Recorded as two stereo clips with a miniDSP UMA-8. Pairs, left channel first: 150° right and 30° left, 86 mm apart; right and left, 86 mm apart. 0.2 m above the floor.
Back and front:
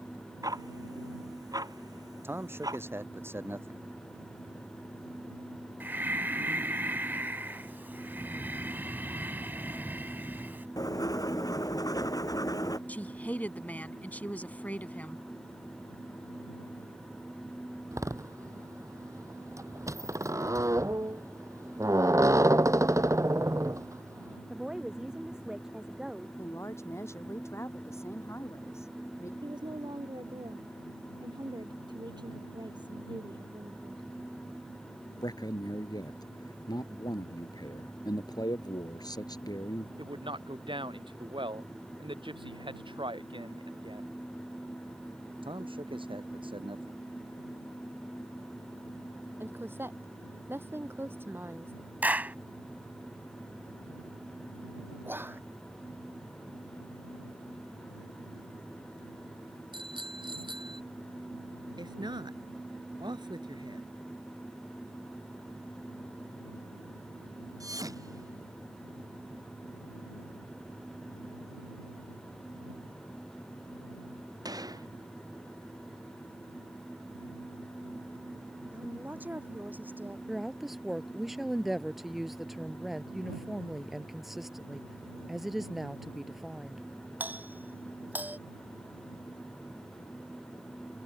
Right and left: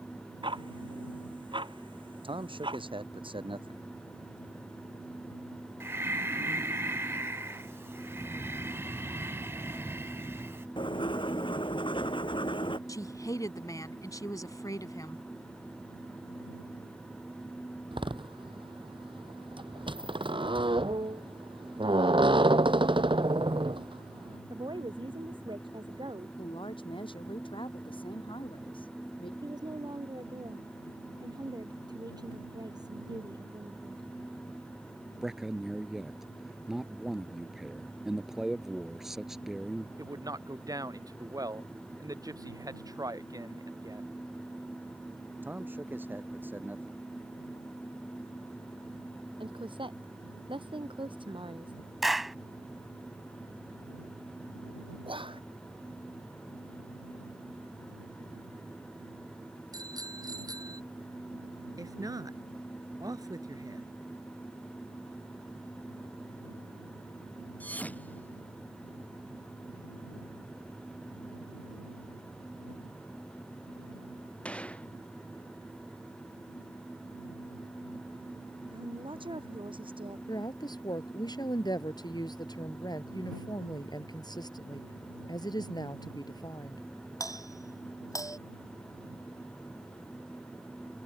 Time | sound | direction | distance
0.4 | ticking | 75° left | ?
2.2 | a man speaking | 90° left | ?
5.8 | breathing | 70° left | ?
10.8 | writing | 105° right | ?
12.9 | a woman speaking | 85° right | ?
17.9 | a door slam | 80° left | ?
24.5 | a woman speaking | 110° left | ?
26.4 | a woman speaking | 95° right | ?
29.4 | a woman speaking | 55° left | ?
35.2 | a man speaking | 175° left | ?
40.0 | a man speaking | 45° left | ?
45.4 | a man speaking | 25° left | ?
49.4 | a woman speaking | 95° left | ?
52.0 | a clap | 5° left | ?
55.0 | whispering | 95° left | ?
59.7 | a bicycle bell | 50° left | ?
61.8 | a woman speaking | 50° left | ?
67.6 | a thud | 15° right | ?
74.5 | a gunshot | 15° right | ?
78.7 | a woman speaking | 100° left | ?
80.3 | a woman speaking | 60° right | ?
87.2 | a doorbell | 40° right | ?